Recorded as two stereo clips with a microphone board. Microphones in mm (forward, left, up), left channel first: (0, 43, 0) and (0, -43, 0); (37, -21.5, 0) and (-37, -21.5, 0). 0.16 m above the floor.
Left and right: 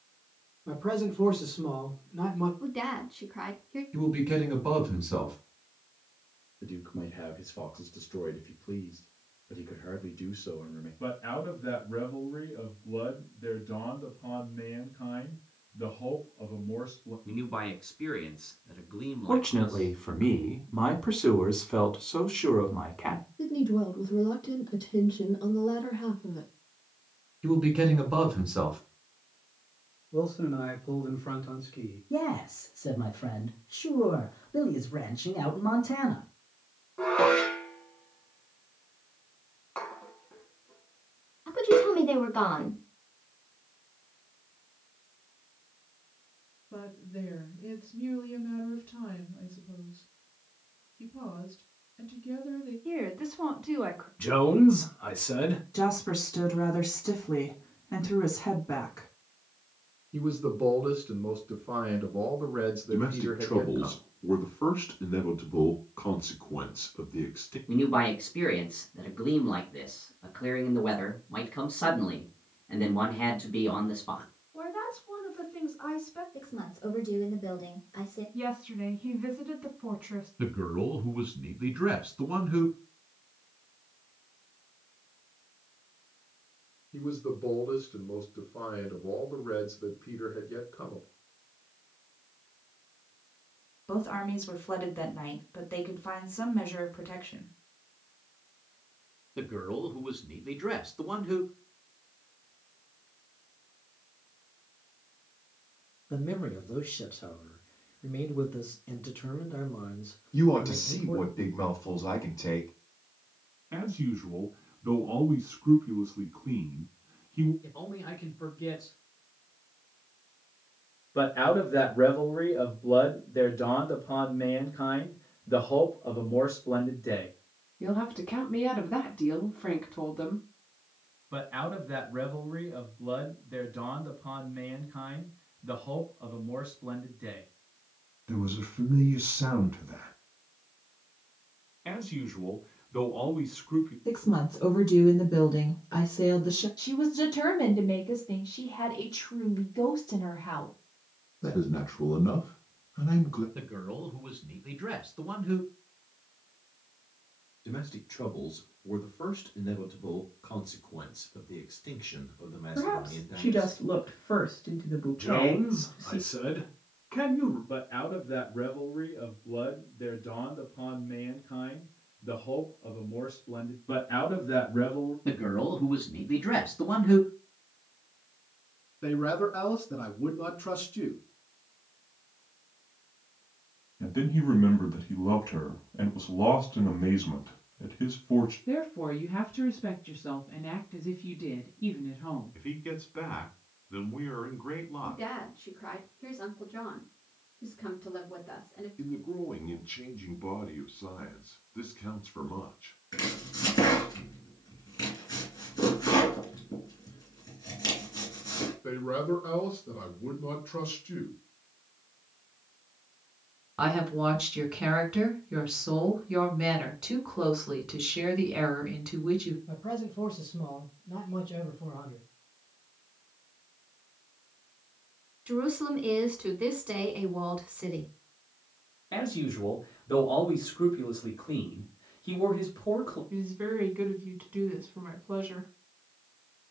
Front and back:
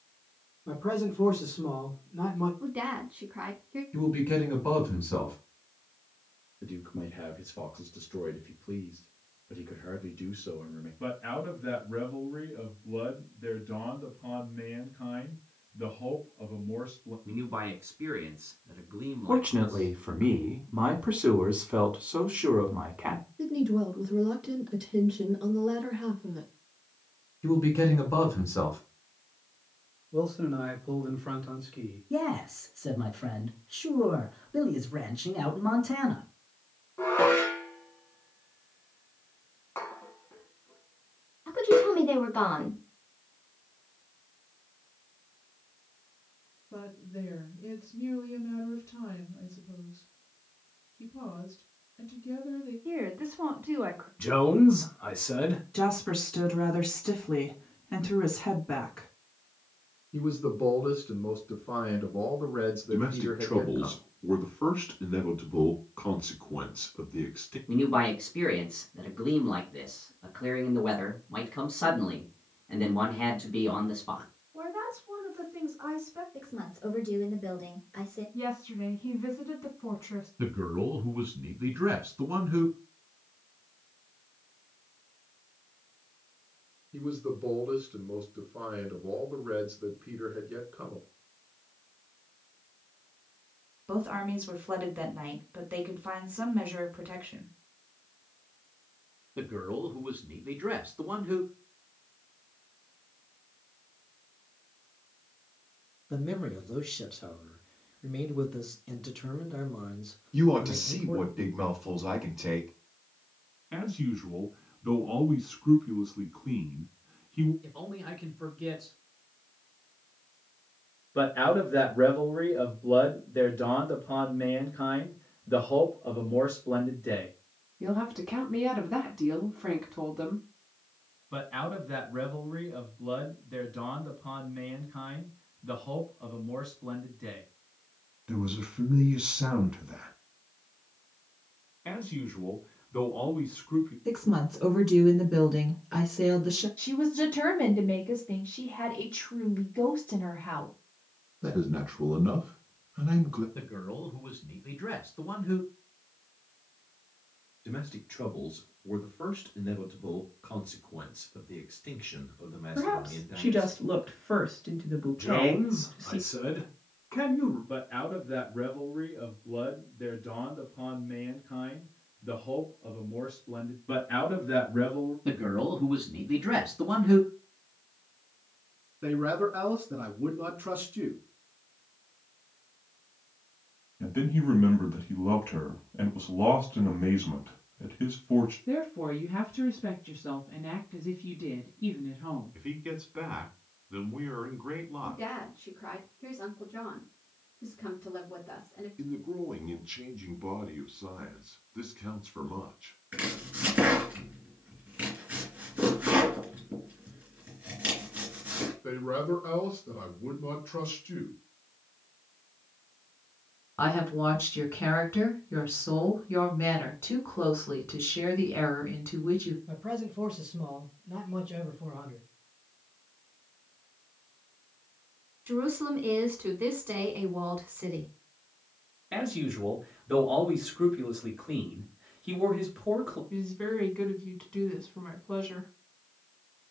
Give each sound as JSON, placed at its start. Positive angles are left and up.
{"t": 0.7, "sound": "a man speaking", "azimuth_deg": 5, "distance_m": 1.8}
{"t": 2.6, "sound": "a woman speaking", "azimuth_deg": 180, "distance_m": 1.0}
{"t": 3.9, "sound": "a man speaking", "azimuth_deg": -25, "distance_m": 1.9}
{"t": 6.6, "sound": "a man speaking", "azimuth_deg": 50, "distance_m": 2.5}
{"t": 11.0, "sound": "a man speaking", "azimuth_deg": 60, "distance_m": 3.0}
{"t": 17.2, "sound": "a man speaking", "azimuth_deg": 165, "distance_m": 1.4}
{"t": 19.3, "sound": "a man speaking", "azimuth_deg": 160, "distance_m": 1.3}
{"t": 23.4, "sound": "a woman speaking", "azimuth_deg": 100, "distance_m": 1.8}
{"t": 27.4, "sound": "a man speaking", "azimuth_deg": -20, "distance_m": 1.5}
{"t": 30.1, "sound": "a man speaking", "azimuth_deg": 100, "distance_m": 2.0}
{"t": 32.1, "sound": "a man speaking", "azimuth_deg": 85, "distance_m": 2.5}
{"t": 37.0, "sound": "dishes clattering", "azimuth_deg": 25, "distance_m": 1.1}
{"t": 41.5, "sound": "a woman speaking", "azimuth_deg": 35, "distance_m": 1.2}
{"t": 46.7, "sound": "a woman speaking", "azimuth_deg": 30, "distance_m": 2.0}
{"t": 52.9, "sound": "a woman speaking", "azimuth_deg": -165, "distance_m": 1.3}
{"t": 54.2, "sound": "a man speaking", "azimuth_deg": 40, "distance_m": 1.5}
{"t": 55.7, "sound": "a woman speaking", "azimuth_deg": 75, "distance_m": 2.5}
{"t": 60.1, "sound": "a man speaking", "azimuth_deg": -35, "distance_m": 1.7}
{"t": 62.9, "sound": "a man speaking", "azimuth_deg": 55, "distance_m": 1.8}
{"t": 67.7, "sound": "a man speaking", "azimuth_deg": 45, "distance_m": 1.6}
{"t": 74.5, "sound": "a woman speaking", "azimuth_deg": 155, "distance_m": 1.4}
{"t": 76.3, "sound": "a woman speaking", "azimuth_deg": 65, "distance_m": 2.5}
{"t": 78.3, "sound": "a woman speaking", "azimuth_deg": -25, "distance_m": 2.0}
{"t": 80.4, "sound": "a man speaking", "azimuth_deg": -155, "distance_m": 1.6}
{"t": 86.9, "sound": "a man speaking", "azimuth_deg": 115, "distance_m": 2.0}
{"t": 93.9, "sound": "a woman speaking", "azimuth_deg": 130, "distance_m": 1.6}
{"t": 99.4, "sound": "a man speaking", "azimuth_deg": -165, "distance_m": 1.1}
{"t": 106.1, "sound": "a man speaking", "azimuth_deg": 70, "distance_m": 1.3}
{"t": 110.3, "sound": "a man speaking", "azimuth_deg": 100, "distance_m": 1.8}
{"t": 113.7, "sound": "a man speaking", "azimuth_deg": -90, "distance_m": 1.3}
{"t": 117.6, "sound": "a man speaking", "azimuth_deg": 90, "distance_m": 2.5}
{"t": 121.2, "sound": "a man speaking", "azimuth_deg": 55, "distance_m": 2.5}
{"t": 127.8, "sound": "a woman speaking", "azimuth_deg": 100, "distance_m": 1.4}
{"t": 131.3, "sound": "a man speaking", "azimuth_deg": -75, "distance_m": 1.6}
{"t": 138.3, "sound": "a man speaking", "azimuth_deg": -115, "distance_m": 1.2}
{"t": 141.8, "sound": "a man speaking", "azimuth_deg": 10, "distance_m": 1.4}
{"t": 144.1, "sound": "a woman speaking", "azimuth_deg": 95, "distance_m": 2.0}
{"t": 146.8, "sound": "a woman speaking", "azimuth_deg": 65, "distance_m": 2.5}
{"t": 151.4, "sound": "a man speaking", "azimuth_deg": 110, "distance_m": 2.0}
{"t": 153.6, "sound": "a man speaking", "azimuth_deg": -25, "distance_m": 1.3}
{"t": 157.7, "sound": "a man speaking", "azimuth_deg": 65, "distance_m": 2.5}
{"t": 162.8, "sound": "a woman speaking", "azimuth_deg": 80, "distance_m": 2.0}
{"t": 165.2, "sound": "a man speaking", "azimuth_deg": 25, "distance_m": 2.5}
{"t": 167.7, "sound": "a man speaking", "azimuth_deg": 70, "distance_m": 2.5}
{"t": 173.9, "sound": "a man speaking", "azimuth_deg": 70, "distance_m": 3.0}
{"t": 175.2, "sound": "a man speaking", "azimuth_deg": 110, "distance_m": 1.2}
{"t": 179.0, "sound": "a man speaking", "azimuth_deg": 140, "distance_m": 2.0}
{"t": 184.0, "sound": "a man speaking", "azimuth_deg": 55, "distance_m": 3.0}
{"t": 188.7, "sound": "a woman speaking", "azimuth_deg": 45, "distance_m": 2.5}
{"t": 192.5, "sound": "a man speaking", "azimuth_deg": 125, "distance_m": 1.3}
{"t": 195.0, "sound": "a woman speaking", "azimuth_deg": 35, "distance_m": 2.0}
{"t": 199.0, "sound": "a man speaking", "azimuth_deg": 120, "distance_m": 1.3}
{"t": 203.1, "sound": "chopping", "azimuth_deg": 115, "distance_m": 2.5}
{"t": 208.8, "sound": "a man speaking", "azimuth_deg": 45, "distance_m": 2.5}
{"t": 213.8, "sound": "a woman speaking", "azimuth_deg": -15, "distance_m": 2.0}
{"t": 219.7, "sound": "a man speaking", "azimuth_deg": 105, "distance_m": 2.5}
{"t": 225.5, "sound": "a woman speaking", "azimuth_deg": -145, "distance_m": 1.2}
{"t": 229.1, "sound": "a man speaking", "azimuth_deg": 100, "distance_m": 2.5}
{"t": 233.3, "sound": "a woman speaking", "azimuth_deg": -60, "distance_m": 1.1}